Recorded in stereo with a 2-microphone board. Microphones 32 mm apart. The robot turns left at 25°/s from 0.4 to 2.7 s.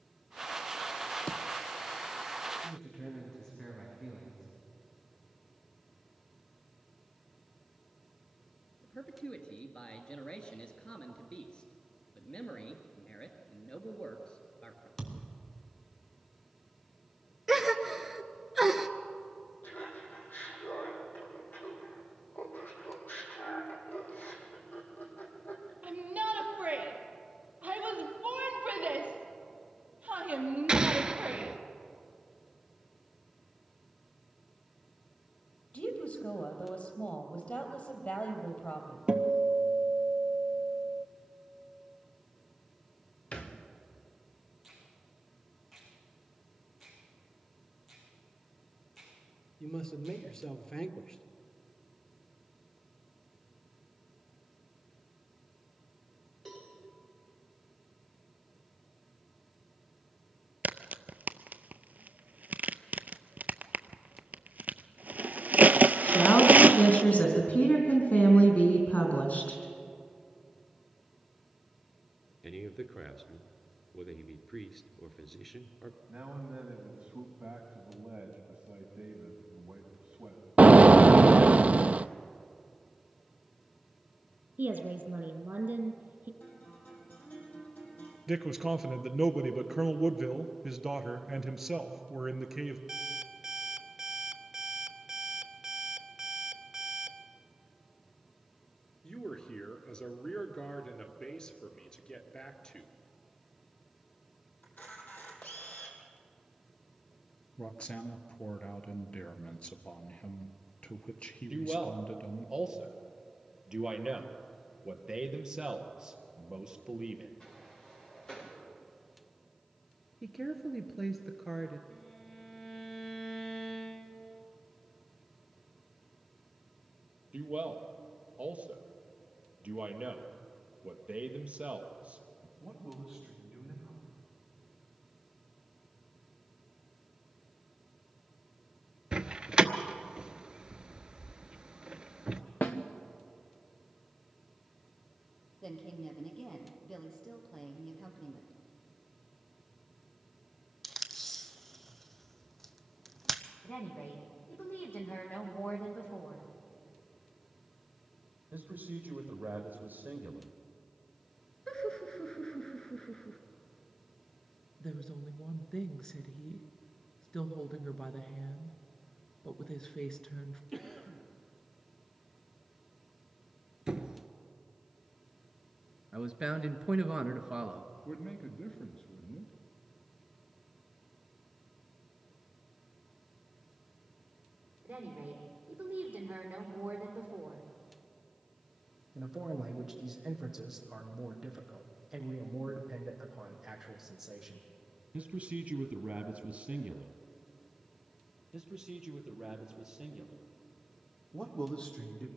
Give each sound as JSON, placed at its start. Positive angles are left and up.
{"t": 1.3, "sound": "typing on a keyboard", "side_deg": 25, "distance_m": 1.0}
{"t": 2.6, "sound": "a man speaking", "side_deg": 10, "distance_m": 6.5}
{"t": 8.8, "sound": "a man speaking", "side_deg": 30, "distance_m": 1.9}
{"t": 15.0, "sound": "a thud", "side_deg": 10, "distance_m": 4.0}
{"t": 17.5, "sound": "a gasp", "side_deg": -5, "distance_m": 1.2}
{"t": 19.6, "sound": "laughter", "side_deg": 70, "distance_m": 5.0}
{"t": 25.8, "sound": "a shout", "side_deg": -45, "distance_m": 3.0}
{"t": 30.7, "sound": "an explosion", "side_deg": -25, "distance_m": 1.0}
{"t": 35.7, "sound": "a woman speaking", "side_deg": 50, "distance_m": 3.5}
{"t": 39.1, "sound": "a guitar", "side_deg": -30, "distance_m": 1.4}
{"t": 43.3, "sound": "a thud", "side_deg": 40, "distance_m": 3.0}
{"t": 44.6, "sound": "a finger snap", "side_deg": 10, "distance_m": 8.0}
{"t": 49.6, "sound": "a man speaking", "side_deg": 20, "distance_m": 1.5}
{"t": 56.5, "sound": "a cowbell", "side_deg": 5, "distance_m": 9.0}
{"t": 60.6, "sound": "a crack", "side_deg": -60, "distance_m": 0.5}
{"t": 66.0, "sound": "a woman speaking", "side_deg": 55, "distance_m": 5.5}
{"t": 72.4, "sound": "a man speaking", "side_deg": 5, "distance_m": 1.4}
{"t": 76.1, "sound": "a man speaking", "side_deg": -40, "distance_m": 6.0}
{"t": 80.6, "sound": "an explosion", "side_deg": -45, "distance_m": 0.5}
{"t": 84.6, "sound": "a woman speaking", "side_deg": -65, "distance_m": 2.5}
{"t": 86.4, "sound": "a guitar", "side_deg": 55, "distance_m": 5.0}
{"t": 88.3, "sound": "a man speaking", "side_deg": -5, "distance_m": 1.5}
{"t": 92.9, "sound": "an alarm clock", "side_deg": -15, "distance_m": 0.9}
{"t": 99.0, "sound": "a man speaking", "side_deg": 25, "distance_m": 1.8}
{"t": 104.6, "sound": "a camera shutter", "side_deg": 60, "distance_m": 3.5}
{"t": 107.6, "sound": "a man speaking", "side_deg": 40, "distance_m": 1.5}
{"t": 111.5, "sound": "a man speaking", "side_deg": -20, "distance_m": 2.5}
{"t": 117.4, "sound": "a sliding door", "side_deg": 25, "distance_m": 9.0}
{"t": 120.2, "sound": "a woman speaking", "side_deg": 0, "distance_m": 1.3}
{"t": 121.9, "sound": "a violin", "side_deg": 20, "distance_m": 1.2}
{"t": 127.3, "sound": "a man speaking", "side_deg": -40, "distance_m": 2.5}
{"t": 132.6, "sound": "a man speaking", "side_deg": -5, "distance_m": 7.5}
{"t": 139.1, "sound": "a door slam", "side_deg": -25, "distance_m": 1.0}
{"t": 142.6, "sound": "a snare drum", "side_deg": 70, "distance_m": 2.0}
{"t": 145.6, "sound": "a woman speaking", "side_deg": 15, "distance_m": 3.0}
{"t": 150.8, "sound": "tape being pulled", "side_deg": 10, "distance_m": 1.0}
{"t": 153.6, "sound": "a woman speaking", "side_deg": 70, "distance_m": 5.5}
{"t": 158.5, "sound": "a man speaking", "side_deg": -65, "distance_m": 3.5}
{"t": 161.7, "sound": "laughter", "side_deg": 20, "distance_m": 1.8}
{"t": 164.8, "sound": "a woman speaking", "side_deg": 20, "distance_m": 1.3}
{"t": 170.7, "sound": "a cough", "side_deg": 10, "distance_m": 3.0}
{"t": 173.9, "sound": "a squeak", "side_deg": -20, "distance_m": 1.0}
{"t": 176.1, "sound": "a man speaking", "side_deg": -20, "distance_m": 1.3}
{"t": 178.1, "sound": "a man speaking", "side_deg": 20, "distance_m": 1.8}
{"t": 184.8, "sound": "a woman speaking", "side_deg": -55, "distance_m": 5.0}
{"t": 189.2, "sound": "a man speaking", "side_deg": -10, "distance_m": 3.5}
{"t": 195.1, "sound": "a man speaking", "side_deg": -40, "distance_m": 1.9}
{"t": 198.5, "sound": "a man speaking", "side_deg": -15, "distance_m": 3.0}
{"t": 201.3, "sound": "a man speaking", "side_deg": 25, "distance_m": 4.0}